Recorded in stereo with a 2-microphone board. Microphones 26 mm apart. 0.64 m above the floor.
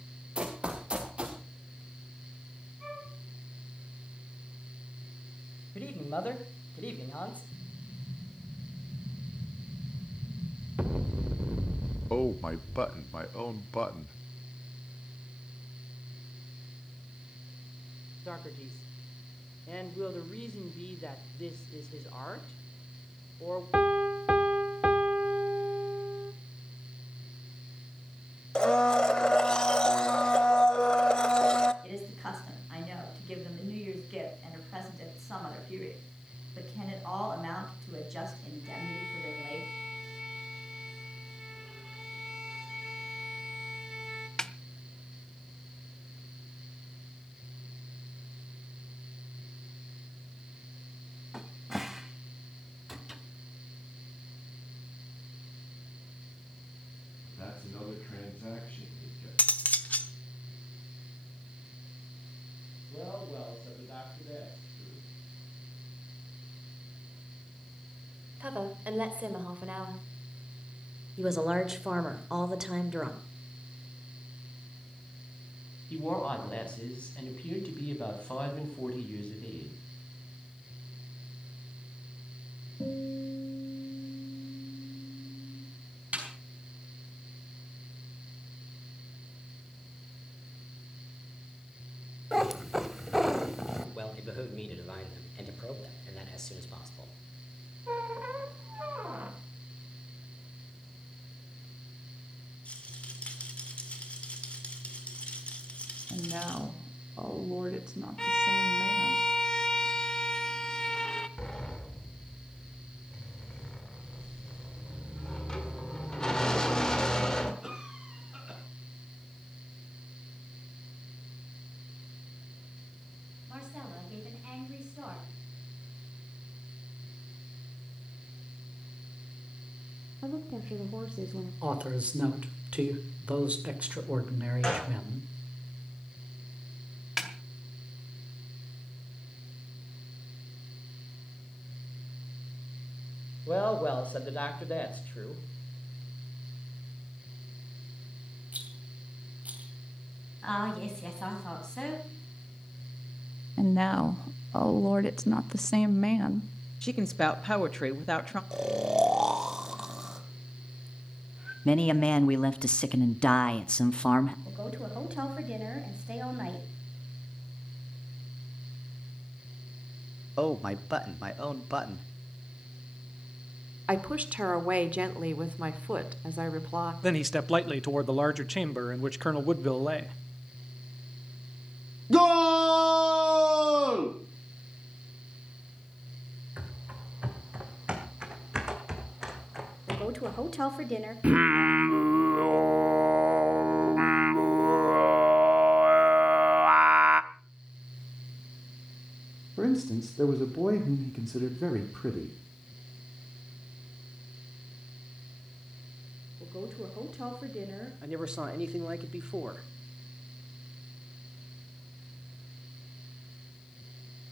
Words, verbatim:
Good evening, Mother. Good evening, Hans. Oh, my button, my own button. Socrates. And will the reason be that this is his art? Or... It is the custom, I know, to give them a New Year's gift and a present at some other period. But can it all amount to a just indemnity for their labor? That's another transaction we get. Well, well, said the doctor there. Cover and let simmer half an hour. He was a large farmer, all the time drunk. He wore eyeglasses and appeared to be about five and forty years of age. Well, it behooved me to divine them and to probe them, and that as soon as possible. And now, oh Lord, it's not the same man. Marcella gave an angry start. I looked after the horses when... Author's note to those extraordinary men. Well, well, said the doctor, that's true. Ah, yes, yes, I thought so. And now, oh Lord, it's not the same man. She can spout poetry without trying. Many a man we left to sicken and die at some farm. We'll go to a hotel for dinner and stay all night. Oh, my button, my own button. I pushed her away gently with my foot as I replied. Then he stepped lightly toward the larger chamber in which Colonel Woodville lay. Goal! We'll go to a hotel for dinner. For instance, there was a boy whom he considered very pretty. Go to a hotel for dinner. I never saw anything like it before.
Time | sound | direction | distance
0.3 | running footsteps | 45° right (ahead or behind) | 3.5 m
2.8 | a flute | 15° right (ahead or behind) | 6.5 m
5.8 | a man speaking | 65° left (ahead or behind) | 2.5 m
7.5 | an explosion | 65° right (ahead or behind) | 1.9 m
12.1 | a man speaking | 35° left (ahead or behind) | 0.7 m
18.2 | a man speaking | 35° left (ahead or behind) | 1.7 m
23.7 | a piano | 55° right (ahead or behind) | 0.6 m
28.6 | a blender | 30° left (ahead or behind) | 0.7 m
31.8 | a woman speaking | 5° right (ahead or behind) | 6 m
38.6 | a violin | 15° right (ahead or behind) | 3 m
44.4 | a snare drum | 25° left (ahead or behind) | 0.6 m
51.3 | a cupboard door | 10° right (ahead or behind) | 1.2 m
57.2 | a man speaking | 80° left | 6.5 m
59.4 | cutlery clinking | 75° left (ahead or behind) | 1.0 m
62.9 | a woman speaking | 50° left (ahead or behind) | 5 m
68.4 | a woman speaking | 70° right (ahead or behind) | 3 m
71.2 | a woman speaking | 15° right (ahead or behind) | 2 m
75.9 | a woman speaking | 50° left (ahead or behind) | 4.5 m
82.8 | a guitar | 70° left (ahead or behind) | 7.5 m
86.1 | a snare drum | 70° right (ahead or behind) | 5 m
92.3 | a cat meowing | 10° right (ahead or behind) | 1.5 m
94.0 | a man speaking | 20° left (ahead or behind) | 3 m
97.9 | a squeak | 80° right | 1.4 m
102.7 | a rattle | 55° left (ahead or behind) | 2.5 m
106.1 | a woman speaking | 35° right (ahead or behind) | 1.5 m
108.2 | a violin | 25° left (ahead or behind) | 0.8 m
111.4 | a sliding door | 30° left (ahead or behind) | 2.5 m
117.6 | a cough | 15° right (ahead or behind) | 8.5 m
123.5 | a woman speaking | 30° right (ahead or behind) | 5 m
130.2 | a woman speaking | 50° right (ahead or behind) | 1.4 m
131.6 | a man speaking | 55° right (ahead or behind) | 2.5 m
134.6 | a gunshot | 30° left (ahead or behind) | 9.5 m
137.2 | a snare drum | 10° right (ahead or behind) | 2 m
143.5 | a woman speaking | 70° left (ahead or behind) | 2.5 m
148.5 | a rattle | 65° right (ahead or behind) | 2.5 m
150.4 | a woman speaking | 25° left (ahead or behind) | 5.5 m
153.6 | a woman speaking | 20° left (ahead or behind) | 0.5 m
156.8 | a woman speaking | 20° left (ahead or behind) | 0.8 m
158.5 | snoring | 20° right (ahead or behind) | 1.7 m
161.7 | a man speaking | 45° left (ahead or behind) | 0.7 m
164.4 | a woman speaking | 45° right (ahead or behind) | 4 m
170.4 | a man speaking | 20° right (ahead or behind) | 0.9 m
173.9 | a woman speaking | 65° right (ahead or behind) | 1.4 m
177.0 | a man speaking | 5° right (ahead or behind) | 0.7 m
182.1 | a shout | 25° right (ahead or behind) | 1.6 m
186.6 | running footsteps | 70° right (ahead or behind) | 3.5 m
189.9 | a woman speaking | 10° left (ahead or behind) | 1.9 m
191.2 | singing | 60° right (ahead or behind) | 0.6 m
199.6 | a man speaking | 5° left (ahead or behind) | 1.7 m
206.4 | a woman speaking | 10° right (ahead or behind) | 1.8 m
208.0 | a man speaking | 35° right (ahead or behind) | 1.4 m